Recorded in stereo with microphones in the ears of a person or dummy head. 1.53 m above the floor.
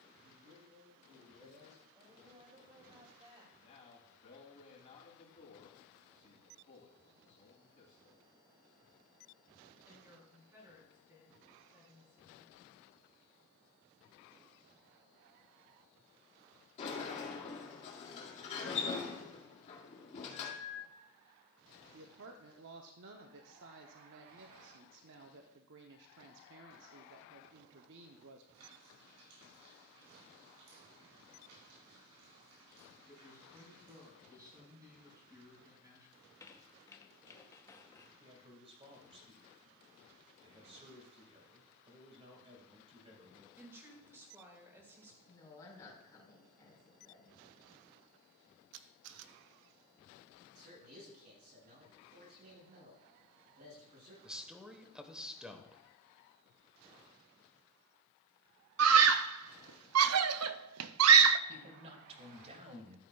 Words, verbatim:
Now, Bell ran out of the door to see the bullet in his own pistol. And your Confederates did The apartment lost none of its size and magnificence now that the greenish transparency that had intervened was It was quite dark with some need of spirit and aspect. He had heard his father speak. They had served together, but it was now evident to everyone. In truth, the squire, as he spoke. No, I'm not coming, answered Gladys. It certainly is a case, said no. Works me in hell. And as to preserve the story of a stone. He had not torn down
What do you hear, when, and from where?
0.2 s a man speaking: 65° right (ahead or behind), 6 m; by 1.8 s 75° right (ahead or behind), 5.5 m
1.9 s a woman speaking: 30° right (ahead or behind), 2.5 m
3.6 s a man speaking: 35° left (ahead or behind), 3 m
9.8 s a woman speaking: 15° right (ahead or behind), 4.5 m
16.8 s a sliding door: 40° left (ahead or behind), 2.0 m
21.9 s a woman speaking: 60° right (ahead or behind), 0.7 m
28.5 s frying: 75° right (ahead or behind), 5 m
33.1 s a man speaking: 20° right (ahead or behind), 5 m
36.2 s a squeak: 15° left (ahead or behind), 0.8 m
38.2 s a man speaking: 35° right (ahead or behind), 2.0 m
43.6 s a woman speaking: 10° right (ahead or behind), 2 m
45.3 s a woman speaking: 20° left (ahead or behind), 4.5 m
48.7 s a camera shutter: 80° right, 0.6 m
50.5 s a man speaking: 55° right (ahead or behind), 5.5 m
54.2 s a man speaking: centre (ahead or behind), 1.2 m
58.8 s a scream: 80° right, 0.5 m
61.5 s a man speaking: 35° right (ahead or behind), 1.8 m